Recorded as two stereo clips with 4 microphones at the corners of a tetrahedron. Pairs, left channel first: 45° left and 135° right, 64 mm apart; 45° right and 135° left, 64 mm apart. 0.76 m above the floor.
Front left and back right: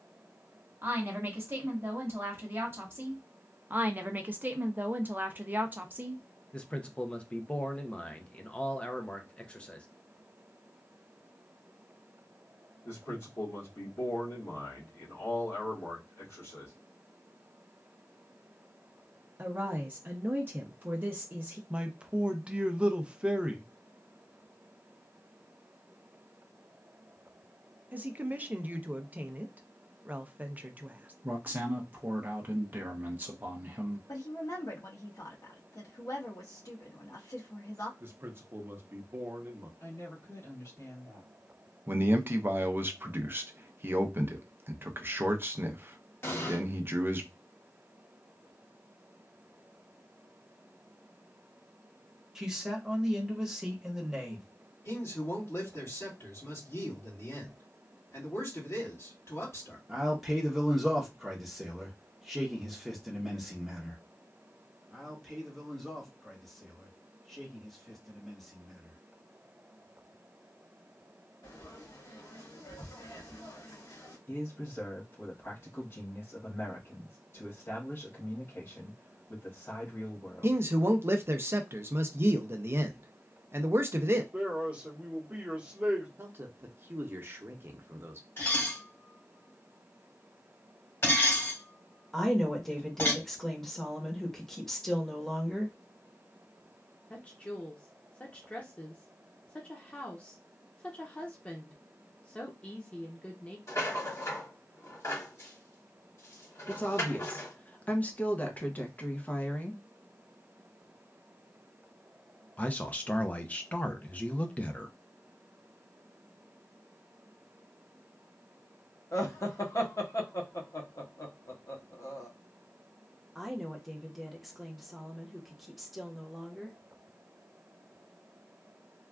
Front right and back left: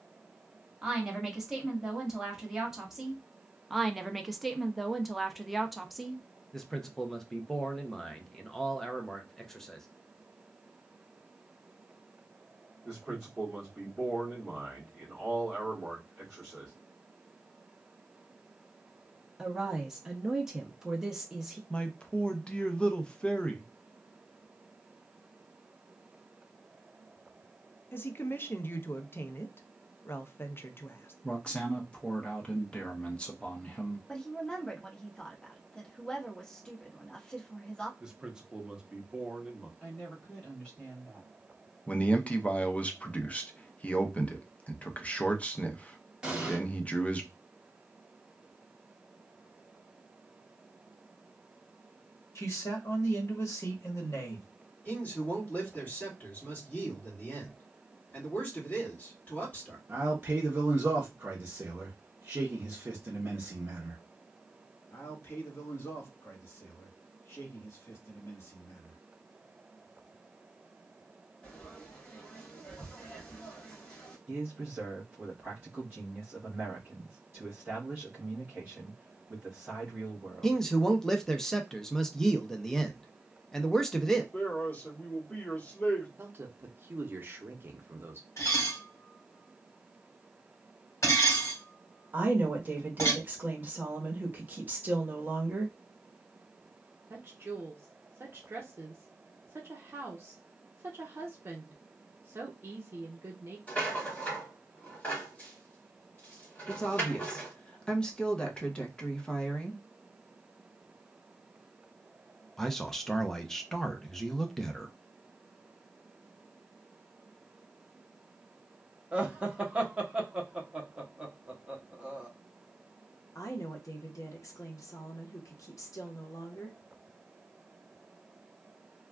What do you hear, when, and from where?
0.8 s a woman speaking: 150° right, 1.2 m
3.7 s a woman speaking: 140° right, 0.5 m
6.5 s a man speaking: 25° left, 0.5 m
12.8 s a man speaking: 50° left, 1.4 m
19.4 s a woman speaking: 155° right, 0.6 m
21.7 s a man speaking: 90° right, 0.5 m
27.9 s a woman speaking: 80° right, 0.5 m
31.2 s a man speaking: 100° right, 0.6 m
34.1 s a woman speaking: 30° left, 1.2 m
38.0 s a man speaking: 155° right, 0.7 m
39.8 s a woman speaking: 30° left, 2 m
41.9 s a man speaking: 100° right, 0.6 m
46.2 s an explosion: 65° left, 1.4 m
52.4 s a man speaking: 55° right, 1.1 m
54.9 s a man speaking: 15° left, 2 m
59.9 s a man speaking: 135° left, 0.8 m
64.9 s a man speaking: 40° right, 1.3 m
71.4 s frying: 25° left, 1.4 m
74.3 s a man speaking: 70° left, 1.4 m
80.4 s a man speaking: 125° right, 0.5 m
84.3 s a man speaking: 80° right, 1.2 m
86.2 s a man speaking: straight behind, 0.8 m
88.4 s dishes clattering: 5° right, 1.3 m
92.1 s a woman speaking: 125° left, 1.0 m
97.1 s a woman speaking: 105° left, 0.7 m
103.7 s a rattle: 15° left, 1.8 m
106.7 s a woman speaking: 15° left, 0.7 m
112.6 s a man speaking: 30° left, 0.5 m
119.1 s laughter: 65° left, 0.8 m
123.3 s a woman speaking: 45° right, 0.9 m